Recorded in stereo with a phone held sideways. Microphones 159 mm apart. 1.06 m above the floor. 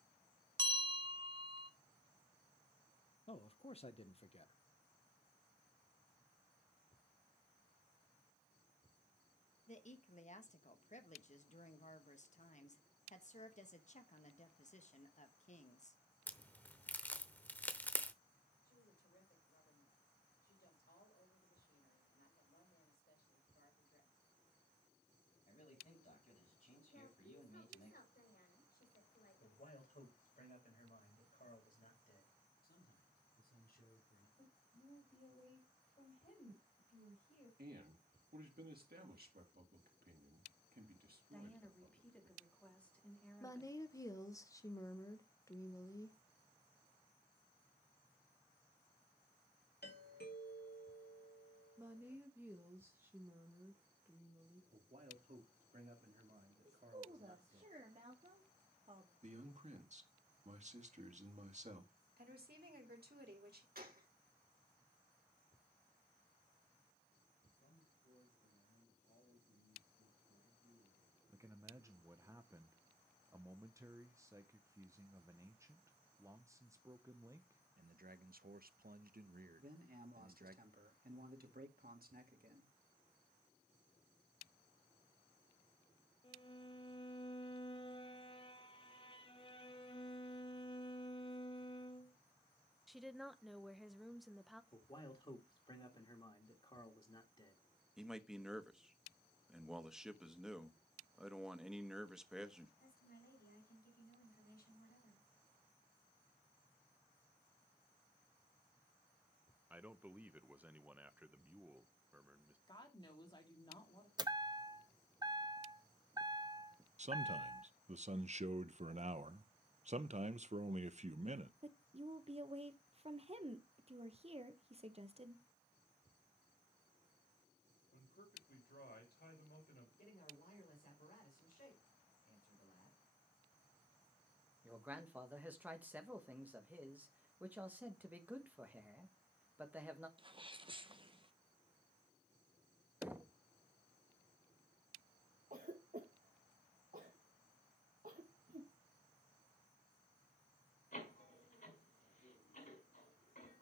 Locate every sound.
0.6 s a bell: 30° right (ahead or behind), 0.9 m
3.3 s a man speaking: 40° left (ahead or behind), 0.8 m
9.7 s a woman speaking: 50° left (ahead or behind), 1.1 m
16.3 s a crack: 10° left (ahead or behind), 0.7 m
18.6 s a woman speaking: 85° left, 5 m
25.5 s a man speaking: 60° left (ahead or behind), 6 m
26.9 s a woman speaking: 75° left (ahead or behind), 4.5 m
29.4 s a man speaking: 60° left (ahead or behind), 5.5 m
32.6 s a man speaking: 75° left (ahead or behind), 4.5 m
34.4 s a woman speaking: 45° left (ahead or behind), 5 m
37.6 s a man speaking: 70° right (ahead or behind), 2.5 m
41.3 s a woman speaking: 10° left (ahead or behind), 2.5 m
43.4 s a woman speaking: 20° left (ahead or behind), 0.9 m
49.8 s a doorbell: 80° left, 3 m
51.8 s a woman speaking: 15° right (ahead or behind), 1.4 m
54.7 s a man speaking: 50° right (ahead or behind), 1.8 m
56.6 s a woman speaking: 45° right (ahead or behind), 1.8 m
59.2 s a man speaking: 45° right (ahead or behind), 1.7 m
62.2 s a woman speaking: 75° right (ahead or behind), 3 m
63.8 s a gunshot: 65° right (ahead or behind), 3 m
67.4 s a man speaking: 60° left (ahead or behind), 5.5 m
71.3 s a man speaking: 20° right (ahead or behind), 0.7 m
77.8 s a man speaking: 65° right (ahead or behind), 0.7 m
79.6 s a man speaking: 65° right (ahead or behind), 2.0 m
86.2 s a violin: 35° left (ahead or behind), 0.6 m
92.9 s a woman speaking: centre (ahead or behind), 0.7 m
94.7 s a man speaking: 35° left (ahead or behind), 1.6 m
98.0 s a man speaking: 5° right (ahead or behind), 1.1 m
102.8 s a woman speaking: 75° left (ahead or behind), 4.5 m
109.7 s a man speaking: 10° right (ahead or behind), 0.6 m
112.7 s a woman speaking: 30° left (ahead or behind), 2.5 m
114.2 s a chime: 25° right (ahead or behind), 0.6 m
117.0 s a man speaking: 45° right (ahead or behind), 0.7 m
121.6 s a woman speaking: 40° right (ahead or behind), 1.0 m
127.9 s a man speaking: 85° left, 4.5 m
130.0 s a man speaking: 60° left (ahead or behind), 4 m
134.6 s a man speaking: 10° right (ahead or behind), 1.5 m
140.2 s a sneeze: 30° right (ahead or behind), 0.9 m
143.0 s knocking: 10° right (ahead or behind), 0.7 m
145.5 s a cough: 55° right (ahead or behind), 1.3 m
150.9 s a door slam: 55° left (ahead or behind), 6 m